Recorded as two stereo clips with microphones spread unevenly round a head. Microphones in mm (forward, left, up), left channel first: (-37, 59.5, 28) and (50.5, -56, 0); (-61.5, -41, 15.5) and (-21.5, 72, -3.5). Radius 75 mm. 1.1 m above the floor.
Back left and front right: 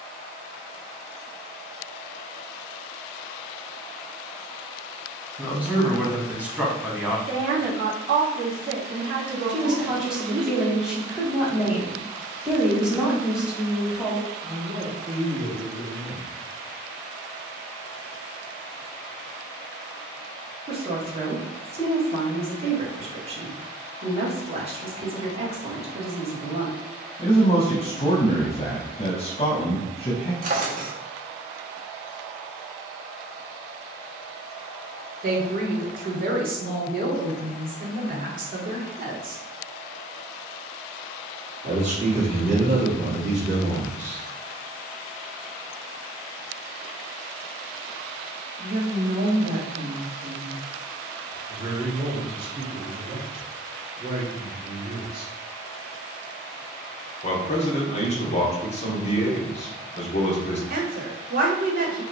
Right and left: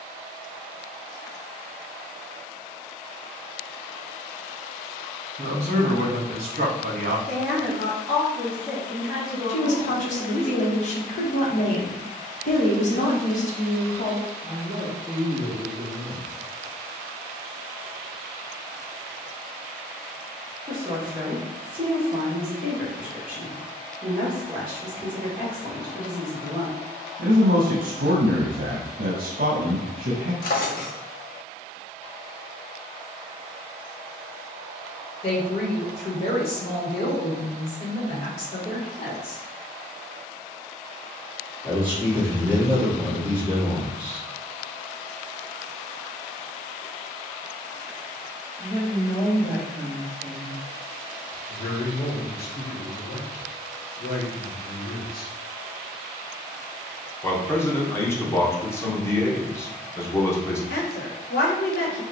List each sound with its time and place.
5.4 s a man speaking: 25° left, 1.4 m
7.3 s a woman speaking: 15° right, 1.8 m
9.5 s a woman speaking: 130° right, 1.3 m
14.4 s a man speaking: 10° left, 1.6 m
20.7 s a woman speaking: 5° right, 1.6 m
27.2 s a man speaking: 65° left, 0.8 m
30.4 s a drawer: 100° right, 0.8 m
35.2 s a woman speaking: 55° right, 1.3 m
41.6 s a man speaking: 10° right, 2 m
48.6 s a woman speaking: 30° right, 1.4 m
51.5 s a man speaking: 110° right, 1.2 m
57.2 s a man speaking: straight behind, 1.2 m
60.7 s a woman speaking: 80° right, 1.2 m